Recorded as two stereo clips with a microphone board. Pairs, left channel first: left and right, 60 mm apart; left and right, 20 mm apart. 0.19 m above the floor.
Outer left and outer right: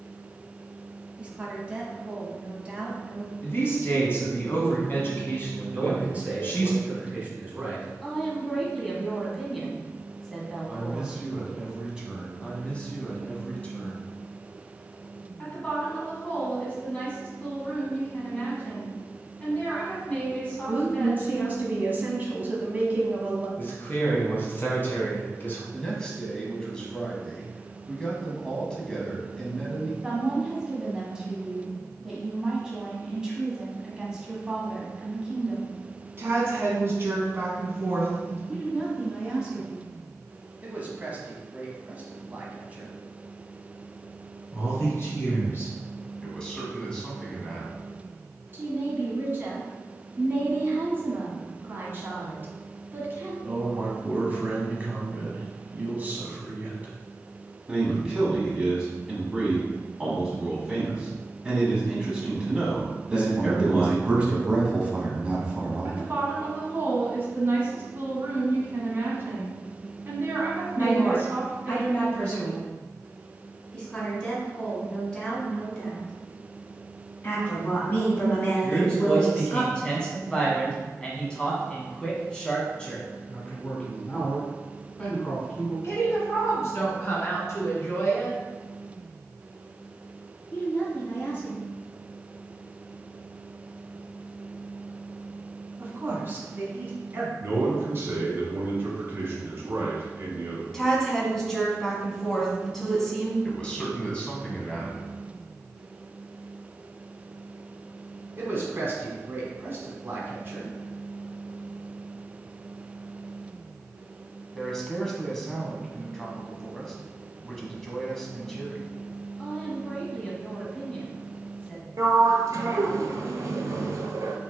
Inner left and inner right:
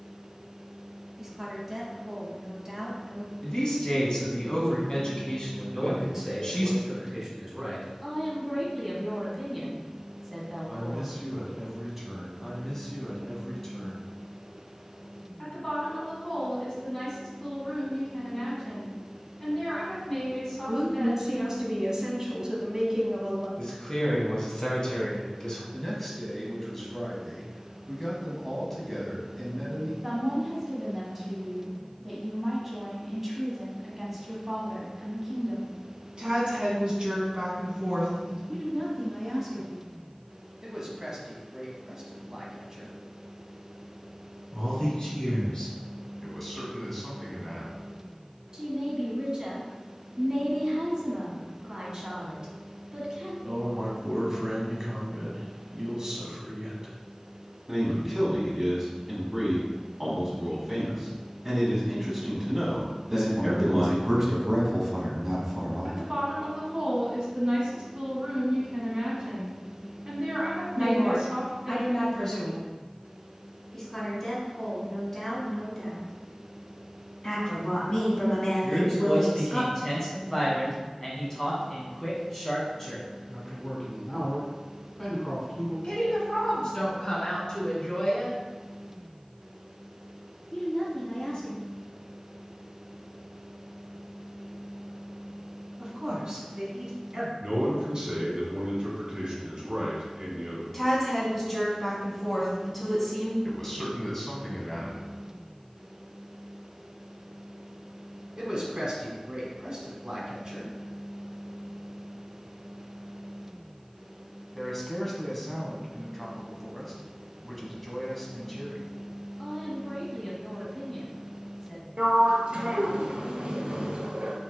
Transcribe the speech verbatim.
These days, of the overeducation of No one can women, say that she's one interpretation is right. I miss you at every turn. I miss you at every turn. At the bottom of the hole is the nicest little room you can imagine, and there I have made a soft bed Gluten seems to just be essential to the making of a lo- This clearing was a cemetery. This The next day, which was Friday, we got them all together and met a meeting. Someone has given them to you that you might join in treason against your father and the kingdom. Tad's head was jerked back and forth. You do nothing I ask of you. It was Cresty, brave Cresty, flycatcher. All these years. It was certainly something in that. She may be richer, maybe handsomer, cried Charlotte, but can... Oh, my poor friend Conrad, you'll suffer yet. The name of Kilby is, in Bree, almost world famous, and it is interesting to know that This in morning every there was line... a burst of rifle fire not far off. At the bottom of the hole is the nicest little room you can imagine, and there I have made a soft bed... I do not presume. He's got her death hold, no doubt, no doubt. After what? Me from a man Droop's named voice William became Scott. tense and vibrant, and he talked in quick, sharp jerk. After working an hour, Pencroft, who... Pity the frogs don't come out to enjoy it. You do nothing I ask of you. Of course, he's... Er no one can say that one interpretation is right and the other... Tad's head was jerked back and forth until it seemed... It was certain that something had happened. It was Cresty, brave Crested Flycatcher. There is scarcely a sound in the tropical forest which is joyous and cheery. I am greatly of your opinion, said...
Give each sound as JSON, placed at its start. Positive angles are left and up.
{"t": 1.2, "sound": "a woman speaking", "side_deg": -20, "distance_m": 1.1}
{"t": 3.4, "sound": "a man speaking", "side_deg": 40, "distance_m": 1.2}
{"t": 5.7, "sound": "a man speaking", "side_deg": -25, "distance_m": 1.3}
{"t": 8.0, "sound": "a woman speaking", "side_deg": 5, "distance_m": 1.2}
{"t": 10.7, "sound": "a man speaking", "side_deg": -15, "distance_m": 1.1}
{"t": 12.4, "sound": "a man speaking", "side_deg": 20, "distance_m": 1.1}
{"t": 15.4, "sound": "a woman speaking", "side_deg": 20, "distance_m": 1.6}
{"t": 20.7, "sound": "a woman speaking", "side_deg": -30, "distance_m": 1.1}
{"t": 23.6, "sound": "a man speaking", "side_deg": 35, "distance_m": 1.4}
{"t": 25.7, "sound": "a man speaking", "side_deg": 15, "distance_m": 1.0}
{"t": 30.0, "sound": "a woman speaking", "side_deg": -10, "distance_m": 1.2}
{"t": 36.2, "sound": "a woman speaking", "side_deg": -40, "distance_m": 1.8}
{"t": 38.5, "sound": "a woman speaking", "side_deg": -10, "distance_m": 1.0}
{"t": 40.6, "sound": "a man speaking", "side_deg": -25, "distance_m": 1.1}
{"t": 44.5, "sound": "a man speaking", "side_deg": 45, "distance_m": 1.9}
{"t": 46.2, "sound": "a man speaking", "side_deg": 10, "distance_m": 1.1}
{"t": 48.5, "sound": "a woman speaking", "side_deg": -35, "distance_m": 1.4}
{"t": 53.4, "sound": "a man speaking", "side_deg": -30, "distance_m": 1.1}
{"t": 57.7, "sound": "a man speaking", "side_deg": -10, "distance_m": 1.0}
{"t": 63.1, "sound": "a man speaking", "side_deg": -20, "distance_m": 1.0}
{"t": 65.8, "sound": "a woman speaking", "side_deg": -40, "distance_m": 1.4}
{"t": 70.8, "sound": "a woman speaking", "side_deg": 20, "distance_m": 1.1}
{"t": 73.7, "sound": "a woman speaking", "side_deg": 10, "distance_m": 1.6}
{"t": 77.2, "sound": "a woman speaking", "side_deg": 35, "distance_m": 1.6}
{"t": 78.6, "sound": "a man speaking", "side_deg": 15, "distance_m": 1.5}
{"t": 83.3, "sound": "a man speaking", "side_deg": 25, "distance_m": 1.9}
{"t": 85.8, "sound": "a woman speaking", "side_deg": 50, "distance_m": 1.8}
{"t": 90.5, "sound": "a woman speaking", "side_deg": 35, "distance_m": 2.0}
{"t": 95.8, "sound": "a man speaking", "side_deg": -35, "distance_m": 1.6}
{"t": 97.4, "sound": "a man speaking", "side_deg": -40, "distance_m": 1.6}
{"t": 100.7, "sound": "a woman speaking", "side_deg": 5, "distance_m": 1.3}
{"t": 103.4, "sound": "a man speaking", "side_deg": 20, "distance_m": 1.0}
{"t": 108.4, "sound": "a man speaking", "side_deg": -40, "distance_m": 1.4}
{"t": 114.5, "sound": "a man speaking", "side_deg": 5, "distance_m": 1.0}
{"t": 119.4, "sound": "a woman speaking", "side_deg": 15, "distance_m": 1.2}
{"t": 122.0, "sound": "a sliding door", "side_deg": -65, "distance_m": 0.6}